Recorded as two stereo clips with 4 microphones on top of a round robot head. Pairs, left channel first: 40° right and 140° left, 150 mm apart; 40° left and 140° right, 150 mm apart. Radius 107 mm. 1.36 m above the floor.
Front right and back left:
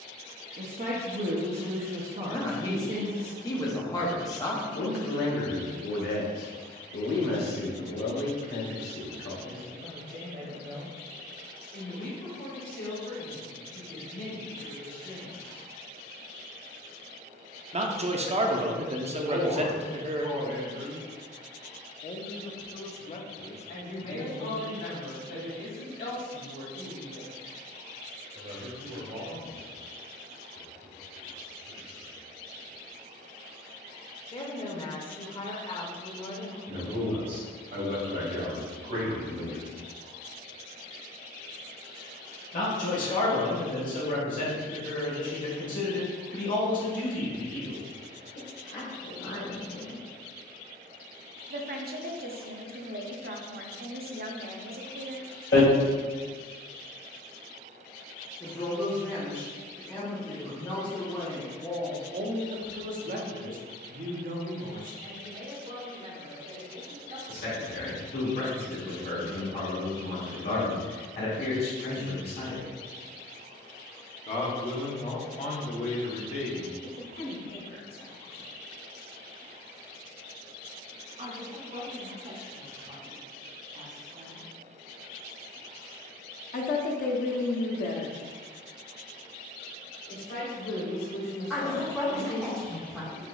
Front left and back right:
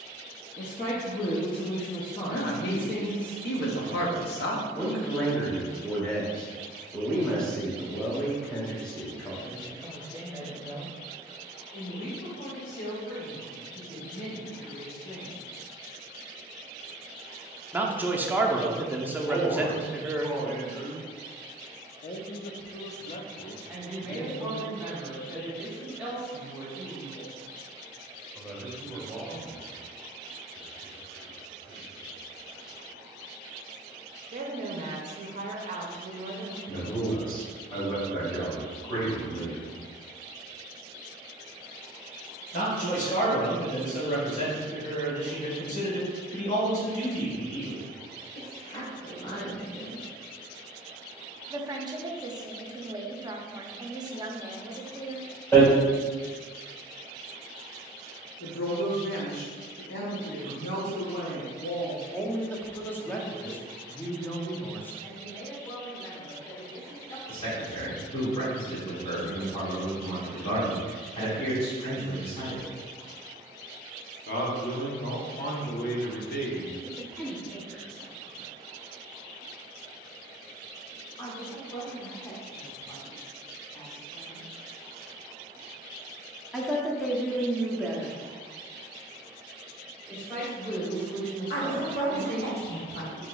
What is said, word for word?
Ah, he was a part of the South. Wilfrid Langer was that. Well, we must see the lovely country called this. Oh, Jane, I don't know. In the week before he sailed for England, he did many curious things. Mount Joy Scarborough, and so represented her. And you may well remember that it isn't Elsie who are evil. But it is wrong. There are no maps who hire out to the northern. Nevertheless, I left back out greatly relieved. Mount Joy Scarborough, and so represented to her that she had considered it to be almost a duty to be evil. It's capitally lying. The friendship existing between Lady Throckmorton and this young man was a clear. The Drogo's vanished. The amphitheater melted away. Walls, only the first refuge. You no remorse. And you may as well remember that it isn't the secretary, who breakfasted with her in the parlor of Montfort Garden, had appeared strangely excited. God willing, I'll find a way to repay you. I thought that they really knew better. In spite of the rules, which was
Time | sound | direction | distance
0.6 | a woman speaking | 95° left | 0.6 m
2.3 | a woman speaking | 30° left | 0.8 m
4.8 | a man speaking | 45° right | 1.2 m
9.4 | a man speaking | 145° left | 1.4 m
11.7 | a woman speaking | 5° right | 1.7 m
17.7 | a man speaking | 145° left | 0.6 m
19.2 | a man speaking | 110° left | 1.2 m
22.0 | a man speaking | straight ahead | 0.6 m
23.7 | a woman speaking | 55° right | 1.9 m
28.4 | a man speaking | 130° left | 1.2 m
34.3 | a woman speaking | 95° right | 0.5 m
36.7 | a man speaking | 105° left | 1.8 m
42.5 | a man speaking | 5° right | 1.6 m
48.4 | a woman speaking | 10° right | 1.4 m
51.5 | a woman speaking | 155° left | 0.6 m
55.5 | hammering | 40° right | 1.9 m
58.4 | a woman speaking | 40° left | 1.0 m
62.1 | a man speaking | 115° left | 0.7 m
65.0 | a woman speaking | 105° left | 1.2 m
67.3 | a man speaking | 15° right | 1.9 m
74.3 | a man speaking | 10° left | 1.0 m
76.8 | a woman speaking | 45° right | 1.6 m
81.2 | a woman speaking | 110° left | 0.9 m
86.5 | a woman speaking | 50° right | 0.6 m
90.1 | a woman speaking | 40° right | 1.8 m
91.5 | a woman speaking | 50° left | 1.7 m